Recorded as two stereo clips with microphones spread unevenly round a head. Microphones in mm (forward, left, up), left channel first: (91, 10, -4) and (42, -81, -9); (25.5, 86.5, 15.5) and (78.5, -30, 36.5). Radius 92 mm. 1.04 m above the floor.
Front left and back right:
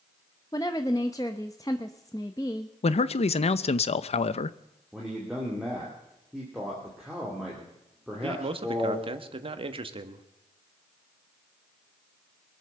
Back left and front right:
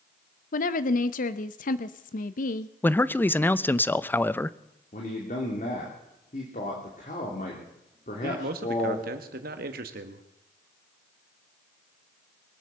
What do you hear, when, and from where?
0.5 s a woman speaking: 135° left, 0.7 m
2.8 s a man speaking: 40° left, 0.7 m
4.9 s a man speaking: 155° left, 2.5 m
8.1 s a man speaking: 85° right, 1.5 m